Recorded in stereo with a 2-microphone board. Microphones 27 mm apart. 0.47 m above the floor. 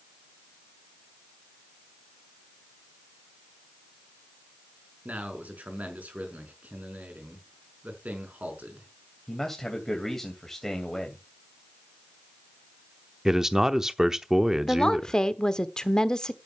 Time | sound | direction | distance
5.0 | a man speaking | 75° right (ahead or behind) | 5 m
9.3 | a man speaking | 15° left (ahead or behind) | 2.5 m
13.2 | a man speaking | 20° right (ahead or behind) | 0.8 m
14.7 | a woman speaking | 30° left (ahead or behind) | 1.1 m